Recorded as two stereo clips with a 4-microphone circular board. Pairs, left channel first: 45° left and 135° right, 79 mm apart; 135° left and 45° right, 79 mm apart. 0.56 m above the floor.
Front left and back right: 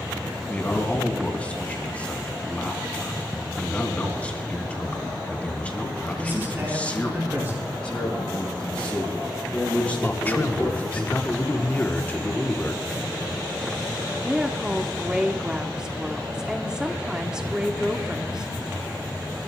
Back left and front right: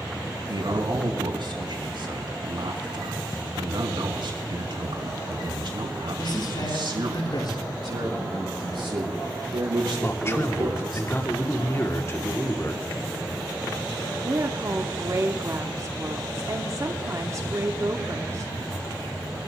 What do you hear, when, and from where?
0.5 s a man speaking: 30° right, 4 m
6.2 s a man speaking: 160° left, 6 m
7.8 s a man speaking: 30° right, 5.5 m
10.0 s a man speaking: 100° left, 1.5 m
14.2 s a woman speaking: 60° right, 1.2 m